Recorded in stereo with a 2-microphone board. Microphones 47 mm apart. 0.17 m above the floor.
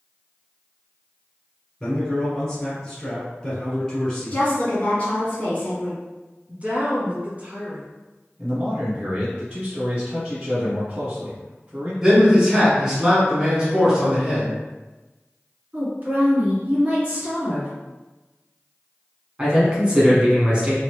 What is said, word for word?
Then the girl unsnapped the strap that held her to her seat. Just look at that child's face, Edward. Down with the tyrant. In the modern period, the two stories touch each other more closely. For then with his hat, he slapped the man's horse on the head. Oh, Brownie, you might starve. I then considered leaving my state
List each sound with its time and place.
1.8 s a man speaking: 5° left (ahead or behind), 1.9 m
4.3 s a woman speaking: 30° left (ahead or behind), 1.7 m
6.5 s a woman speaking: 30° right (ahead or behind), 1.2 m
8.4 s a man speaking: 20° right (ahead or behind), 1.4 m
12.0 s a man speaking: 15° right (ahead or behind), 1.7 m
15.7 s a woman speaking: 35° right (ahead or behind), 1.9 m
19.4 s a man speaking: 20° right (ahead or behind), 1.3 m